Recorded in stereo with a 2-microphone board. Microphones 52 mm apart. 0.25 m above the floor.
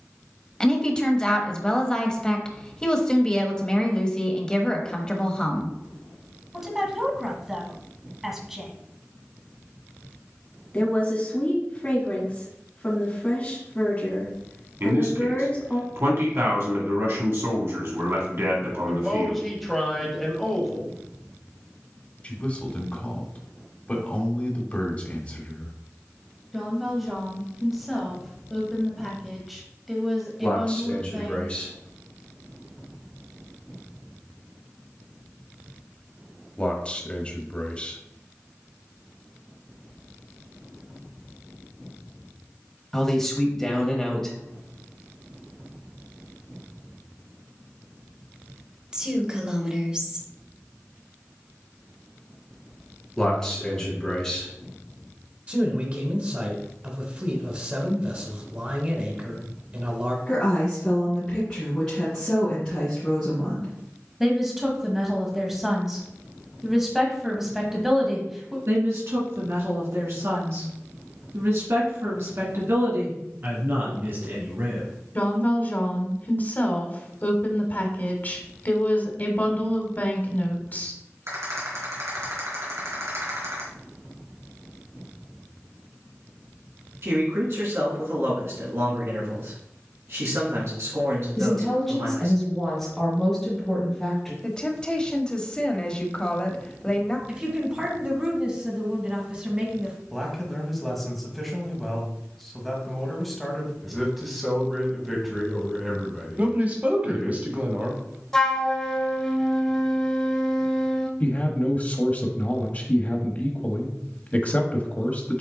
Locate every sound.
0.6 s a woman speaking: 15° left (ahead or behind), 1.0 m
6.5 s a woman speaking: 10° right (ahead or behind), 1.2 m
10.7 s a woman speaking: 25° left (ahead or behind), 2 m
14.8 s a man speaking: 55° right (ahead or behind), 2.5 m
18.9 s a man speaking: centre (ahead or behind), 1.5 m
22.2 s a man speaking: 25° left (ahead or behind), 1.3 m
26.5 s a woman speaking: centre (ahead or behind), 1.3 m
30.4 s a man speaking: 20° left (ahead or behind), 3 m
36.6 s a man speaking: 25° left (ahead or behind), 1.0 m
42.9 s a man speaking: 5° left (ahead or behind), 1.1 m
48.9 s a woman speaking: 15° right (ahead or behind), 1.2 m
53.2 s a man speaking: 10° left (ahead or behind), 3 m
55.5 s a man speaking: 30° right (ahead or behind), 1.2 m
60.3 s a woman speaking: 20° left (ahead or behind), 2.5 m
64.2 s a woman speaking: 5° right (ahead or behind), 1.5 m
68.7 s a woman speaking: 60° right (ahead or behind), 2.5 m
73.4 s a man speaking: 45° right (ahead or behind), 2.5 m
75.2 s a woman speaking: 35° left (ahead or behind), 1.1 m
81.3 s a rattle: 65° right (ahead or behind), 3.5 m
87.0 s a man speaking: 60° right (ahead or behind), 2.5 m
91.4 s a woman speaking: 5° left (ahead or behind), 2.5 m
94.4 s a woman speaking: 20° left (ahead or behind), 0.9 m
97.3 s a woman speaking: 20° right (ahead or behind), 1.7 m
100.1 s a man speaking: centre (ahead or behind), 1.7 m
103.8 s a man speaking: centre (ahead or behind), 1.5 m
106.4 s a man speaking: 30° right (ahead or behind), 1.3 m
108.3 s a flute: 10° left (ahead or behind), 0.9 m
111.2 s a man speaking: 30° left (ahead or behind), 1.0 m